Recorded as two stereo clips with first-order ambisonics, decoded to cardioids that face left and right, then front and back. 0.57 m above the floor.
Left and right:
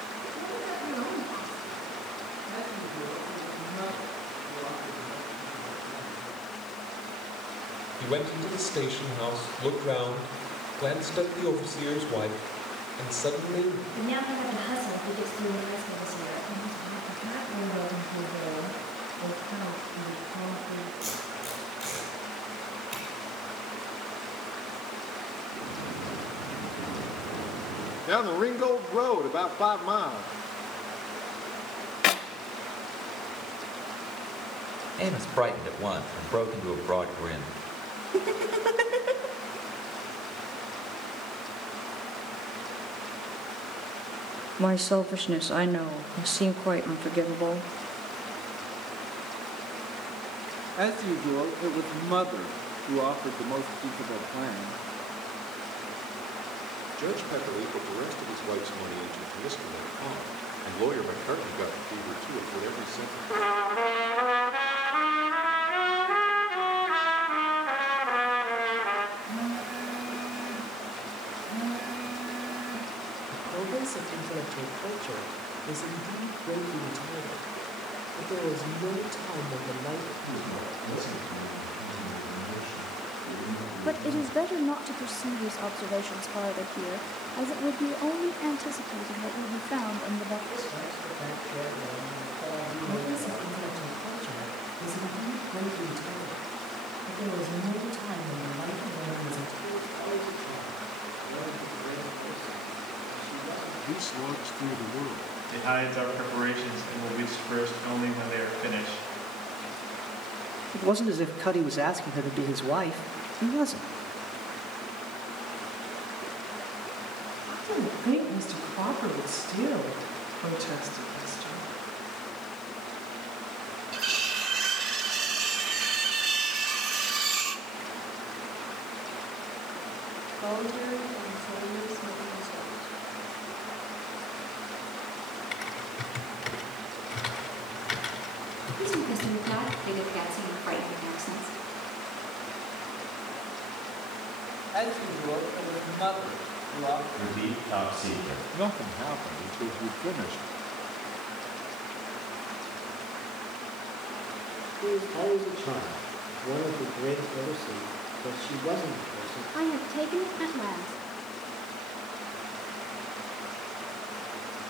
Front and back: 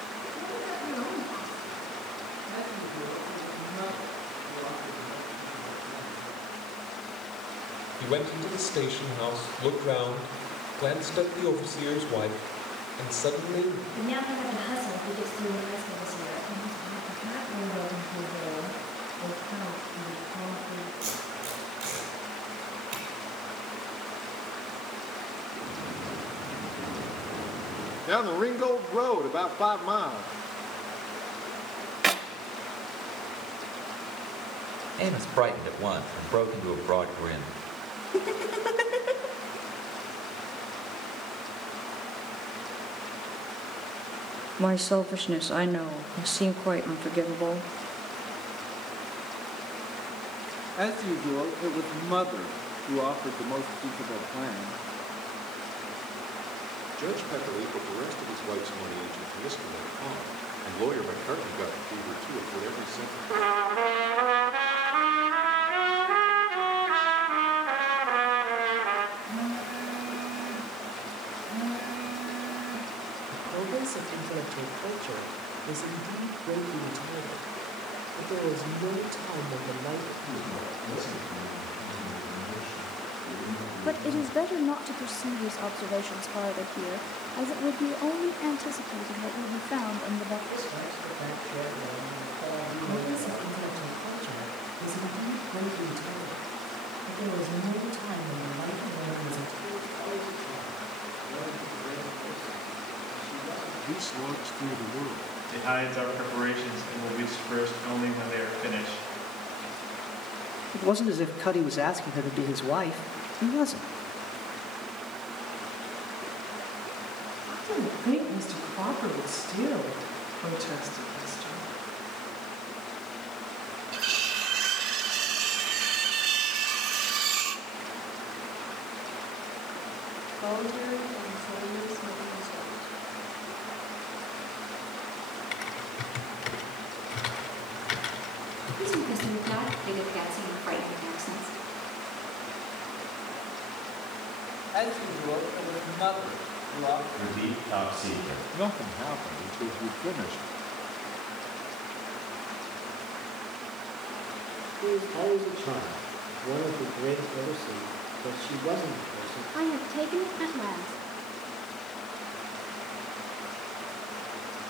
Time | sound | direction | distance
0.3 | a woman speaking | 85° right | 6.5 m
2.5 | a man speaking | 155° right | 6 m
8.0 | a man speaking | 5° right | 2.5 m
13.9 | a woman speaking | 75° right | 5.5 m
17.1 | a woman speaking | 85° right | 9 m
21.0 | tape being pulled | 150° right | 5.5 m
25.5 | snoring | 100° right | 5 m
28.1 | a man speaking | 60° left | 0.7 m
32.0 | a clap | 110° left | 0.6 m
35.0 | a man speaking | 160° right | 1.7 m
38.1 | laughter | 65° right | 0.7 m
44.6 | a woman speaking | 115° right | 0.6 m
50.8 | a man speaking | 90° right | 0.7 m
57.0 | a man speaking | 130° right | 1.7 m
63.3 | a trumpet | 160° right | 1.3 m
69.2 | a phone buzzing | 100° right | 8.5 m
73.3 | a woman speaking | 165° right | 1.6 m
80.2 | a man speaking | 50° right | 5.5 m
83.8 | a woman speaking | 10° right | 0.6 m
90.5 | a man speaking | 175° right | 3 m
92.7 | a woman speaking | 155° right | 3 m
99.6 | a man speaking | 65° right | 7.5 m
103.8 | a man speaking | 85° left | 0.9 m
105.5 | a man speaking | 105° right | 3.5 m
110.7 | a man speaking | 35° right | 0.8 m
117.5 | a woman speaking | 100° right | 3.5 m
123.9 | cutlery clinking | 145° right | 0.7 m
130.4 | a woman speaking | 35° right | 3 m
135.5 | typing on a keyboard | 15° left | 1.2 m
138.8 | a woman speaking | 125° right | 4.5 m
144.7 | a man speaking | 15° right | 3 m
147.2 | a man speaking | 130° right | 3 m
148.5 | a man speaking | 60° right | 0.9 m
154.8 | a man speaking | 155° right | 1.7 m
159.5 | a woman speaking | 125° right | 1.2 m